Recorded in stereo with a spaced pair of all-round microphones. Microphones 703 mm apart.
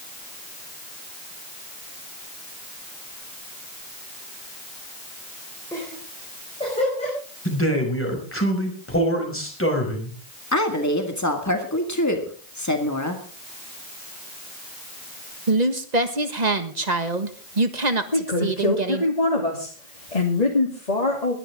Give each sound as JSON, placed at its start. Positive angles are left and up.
{"t": 5.7, "sound": "laughter", "side_deg": 5, "distance_m": 5.0}
{"t": 7.5, "sound": "a man speaking", "side_deg": 20, "distance_m": 5.5}
{"t": 10.5, "sound": "a woman speaking", "side_deg": 25, "distance_m": 2.0}
{"t": 15.5, "sound": "a woman speaking", "side_deg": -70, "distance_m": 1.7}
{"t": 18.1, "sound": "a woman speaking", "side_deg": 65, "distance_m": 3.0}